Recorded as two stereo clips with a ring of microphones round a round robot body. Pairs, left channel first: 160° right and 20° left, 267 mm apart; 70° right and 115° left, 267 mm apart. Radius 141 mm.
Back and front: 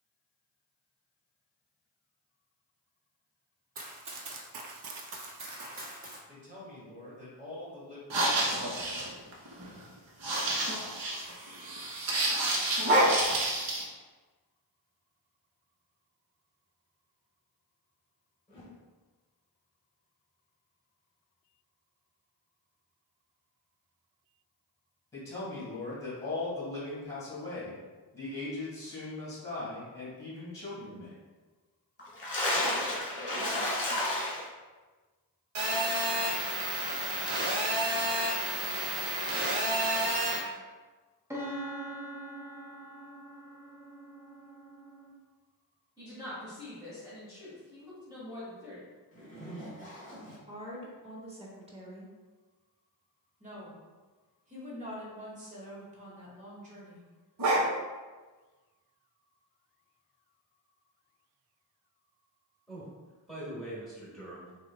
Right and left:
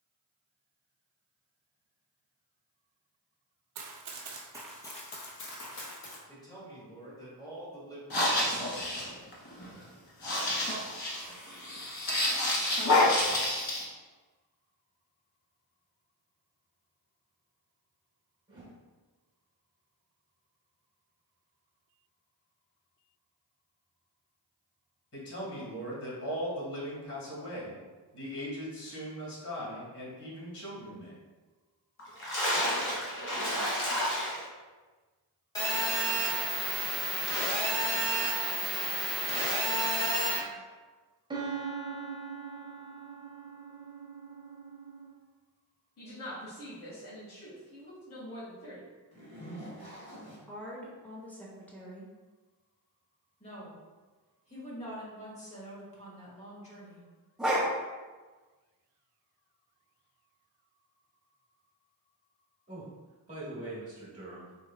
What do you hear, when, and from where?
3.8 s running footsteps: 80° left, 0.7 m; by 6.2 s 40° right, 1.1 m
6.3 s a man speaking: 5° right, 1.3 m
8.1 s breathing: 15° right, 0.7 m
12.8 s a dog barking: 25° right, 0.6 m
18.5 s a whoosh: 170° left, 1.5 m
25.1 s a man speaking: 80° right, 1.6 m
32.0 s a splash: 100° right, 1.4 m
35.5 s a phone buzzing: 10° left, 1.0 m
41.3 s a piano: 80° left, 0.6 m
46.0 s a woman speaking: 50° right, 1.7 m
49.1 s a zipper: 115° right, 1.3 m
50.5 s a woman speaking: 10° left, 0.8 m
53.4 s a woman speaking: 20° right, 1.1 m
57.4 s a dog barking: 25° left, 0.7 m
62.7 s a man speaking: 115° left, 1.3 m